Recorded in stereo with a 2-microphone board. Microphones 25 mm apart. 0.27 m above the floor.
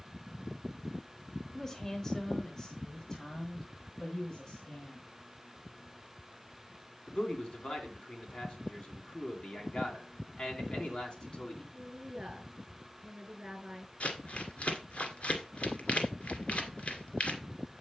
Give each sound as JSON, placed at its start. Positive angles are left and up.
{"t": 1.5, "sound": "a woman speaking", "side_deg": 15, "distance_m": 1.5}
{"t": 7.1, "sound": "a man speaking", "side_deg": 35, "distance_m": 2.5}
{"t": 11.7, "sound": "a woman speaking", "side_deg": -35, "distance_m": 5.0}
{"t": 14.0, "sound": "crumpling", "side_deg": 55, "distance_m": 1.9}